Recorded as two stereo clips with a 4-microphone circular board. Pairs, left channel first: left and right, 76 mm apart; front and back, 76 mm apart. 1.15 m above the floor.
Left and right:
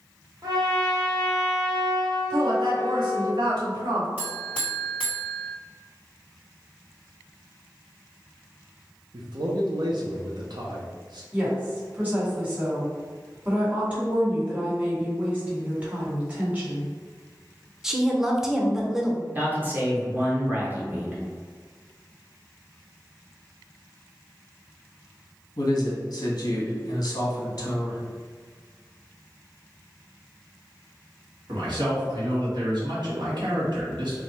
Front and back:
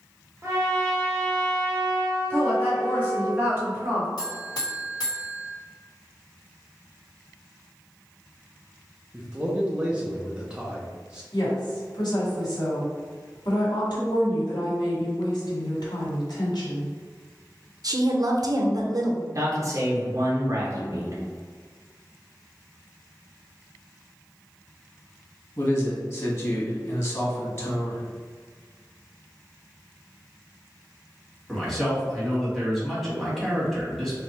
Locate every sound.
0.4 s a trumpet: 120° right, 1.4 m
2.3 s a woman speaking: 115° right, 1.7 m
4.2 s a buzzer: 20° right, 1.8 m
9.1 s a man speaking: 105° right, 0.7 m
11.3 s a woman speaking: 20° right, 1.9 m
17.8 s a woman speaking: 175° right, 0.7 m
19.4 s a man speaking: 150° right, 0.9 m
25.6 s a man speaking: 50° left, 1.1 m
31.5 s a man speaking: 90° right, 1.7 m